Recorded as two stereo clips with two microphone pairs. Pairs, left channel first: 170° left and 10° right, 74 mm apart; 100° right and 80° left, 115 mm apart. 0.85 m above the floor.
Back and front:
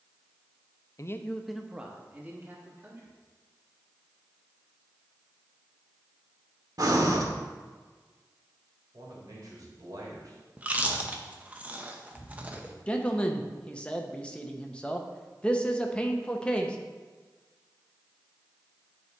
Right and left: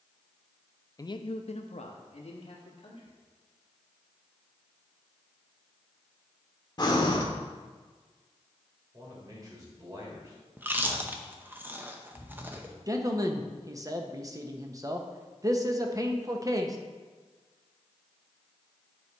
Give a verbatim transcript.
And yet you have been abroad and in Catholic countries. One of nature's blighters. Gentlemen, he said, reseating himself, this is a painful case.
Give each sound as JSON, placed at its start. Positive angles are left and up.
{"t": 1.0, "sound": "a man speaking", "azimuth_deg": -155, "distance_m": 0.5}
{"t": 6.8, "sound": "breathing", "azimuth_deg": -45, "distance_m": 1.1}
{"t": 8.9, "sound": "a man speaking", "azimuth_deg": 20, "distance_m": 3.0}
{"t": 10.6, "sound": "chewing", "azimuth_deg": 30, "distance_m": 0.7}
{"t": 12.9, "sound": "a man speaking", "azimuth_deg": 110, "distance_m": 0.8}